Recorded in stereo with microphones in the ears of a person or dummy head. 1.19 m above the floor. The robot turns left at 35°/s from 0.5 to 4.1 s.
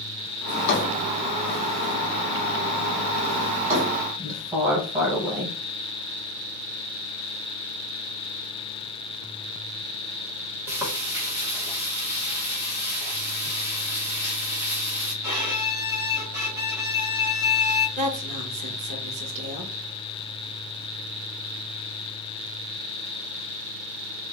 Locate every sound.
0.5 s a drawer: 55° left (ahead or behind), 1.1 m; by 4.0 s 40° right (ahead or behind), 1.1 m
4.2 s a woman speaking: 15° right (ahead or behind), 1.3 m
10.7 s frying: 10° right (ahead or behind), 1.2 m
15.2 s a violin: 15° right (ahead or behind), 1.3 m
18.0 s a woman speaking: 40° right (ahead or behind), 1.5 m